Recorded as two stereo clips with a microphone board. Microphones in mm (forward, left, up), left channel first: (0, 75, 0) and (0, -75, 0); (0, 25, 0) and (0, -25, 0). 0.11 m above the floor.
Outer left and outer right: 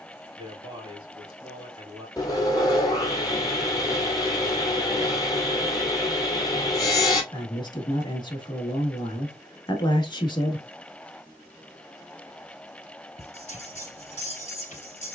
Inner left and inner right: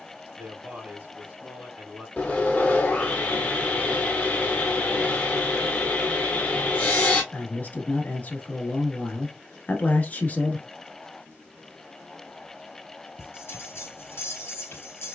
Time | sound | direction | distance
0.4 | a man speaking | 35° right (ahead or behind) | 2.5 m
2.2 | sawing | 25° left (ahead or behind) | 1.2 m
7.3 | a man speaking | 30° left (ahead or behind) | 1.2 m
13.2 | a bell | 50° left (ahead or behind) | 1.5 m